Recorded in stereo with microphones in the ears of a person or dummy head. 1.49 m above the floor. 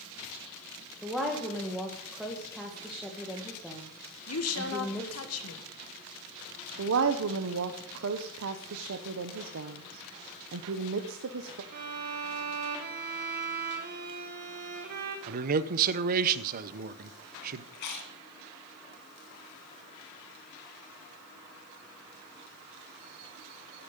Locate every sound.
1.0 s a woman speaking: centre (ahead or behind), 1.6 m
4.3 s a woman speaking: 80° left, 1.5 m
6.8 s a woman speaking: 75° right (ahead or behind), 1.0 m
11.7 s a violin: 45° right (ahead or behind), 1.5 m
15.3 s a man speaking: 50° right (ahead or behind), 0.9 m
17.7 s chewing: 60° left (ahead or behind), 3 m